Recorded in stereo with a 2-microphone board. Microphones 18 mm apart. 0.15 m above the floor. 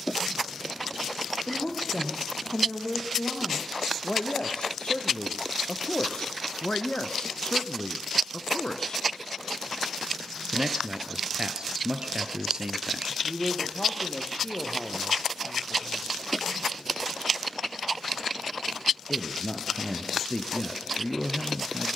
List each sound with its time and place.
1.5 s a woman speaking: 50° left (ahead or behind), 5.5 m
4.0 s a man speaking: 70° left (ahead or behind), 3.5 m
6.6 s a man speaking: 45° left (ahead or behind), 1.5 m
10.5 s a man speaking: 50° right (ahead or behind), 2.5 m
13.2 s a man speaking: 70° left (ahead or behind), 3 m
19.1 s a man speaking: 20° left (ahead or behind), 3 m